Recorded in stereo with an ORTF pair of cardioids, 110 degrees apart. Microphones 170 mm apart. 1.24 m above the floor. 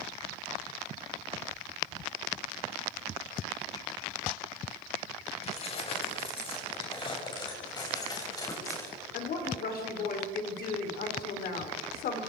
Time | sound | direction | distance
5.4 | keys jangling | 40° left | 5 m
9.1 | a woman speaking | 65° left | 3.5 m